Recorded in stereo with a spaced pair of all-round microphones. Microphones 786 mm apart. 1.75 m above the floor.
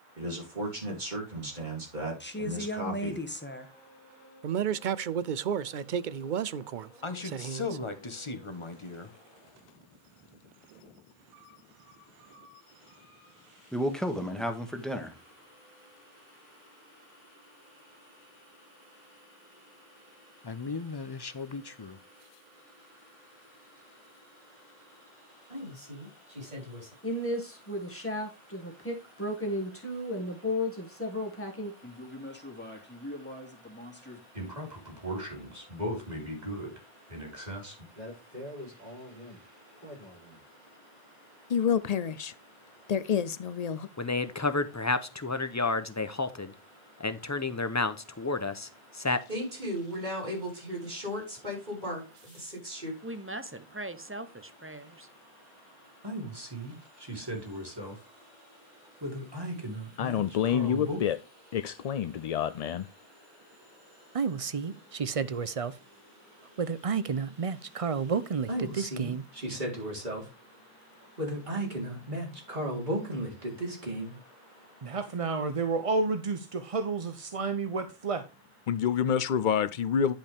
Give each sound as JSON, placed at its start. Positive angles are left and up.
{"t": 0.2, "sound": "a man speaking", "side_deg": -75, "distance_m": 4.0}
{"t": 2.2, "sound": "a woman speaking", "side_deg": 15, "distance_m": 1.3}
{"t": 4.4, "sound": "a man speaking", "side_deg": -75, "distance_m": 0.7}
{"t": 7.0, "sound": "a man speaking", "side_deg": 40, "distance_m": 1.2}
{"t": 13.7, "sound": "a man speaking", "side_deg": 0, "distance_m": 1.4}
{"t": 20.4, "sound": "a man speaking", "side_deg": 35, "distance_m": 0.6}
{"t": 25.5, "sound": "a man speaking", "side_deg": -55, "distance_m": 5.5}
{"t": 27.0, "sound": "a woman speaking", "side_deg": 15, "distance_m": 2.0}
{"t": 31.8, "sound": "a man speaking", "side_deg": 15, "distance_m": 2.5}
{"t": 34.4, "sound": "a man speaking", "side_deg": -65, "distance_m": 4.0}
{"t": 38.0, "sound": "a man speaking", "side_deg": -65, "distance_m": 7.0}
{"t": 41.5, "sound": "a woman speaking", "side_deg": 55, "distance_m": 0.7}
{"t": 44.0, "sound": "a man speaking", "side_deg": 25, "distance_m": 0.7}
{"t": 49.3, "sound": "a woman speaking", "side_deg": -75, "distance_m": 4.5}
{"t": 53.0, "sound": "a woman speaking", "side_deg": -15, "distance_m": 0.8}
{"t": 56.0, "sound": "a man speaking", "side_deg": -30, "distance_m": 2.5}
{"t": 60.0, "sound": "a man speaking", "side_deg": 60, "distance_m": 0.5}
{"t": 64.2, "sound": "a man speaking", "side_deg": -50, "distance_m": 0.7}
{"t": 68.5, "sound": "a man speaking", "side_deg": -80, "distance_m": 4.0}
{"t": 74.8, "sound": "a man speaking", "side_deg": -45, "distance_m": 0.8}
{"t": 78.7, "sound": "a man speaking", "side_deg": 80, "distance_m": 0.7}